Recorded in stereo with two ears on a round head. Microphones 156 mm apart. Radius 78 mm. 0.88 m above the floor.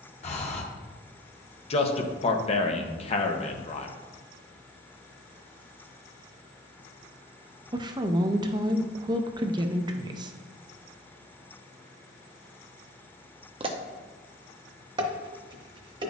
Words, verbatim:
Just a barbarian caravan driver. But for a long time, Quilp could get no trace.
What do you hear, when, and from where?
0.2 s breathing: 35° left (ahead or behind), 0.8 m
1.7 s a man speaking: 35° left (ahead or behind), 0.8 m
7.7 s a woman speaking: 25° right (ahead or behind), 0.5 m
13.6 s a pop: 30° right (ahead or behind), 0.7 m
15.0 s dishes clattering: 25° right (ahead or behind), 0.8 m